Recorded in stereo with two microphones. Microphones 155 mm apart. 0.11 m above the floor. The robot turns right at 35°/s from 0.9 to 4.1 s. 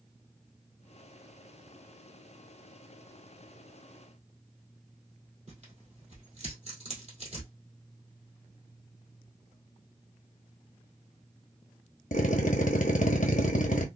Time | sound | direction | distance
5.5 | tearing paper | 45° right (ahead or behind) | 1.8 m
12.1 | a drill | 55° left (ahead or behind) | 0.8 m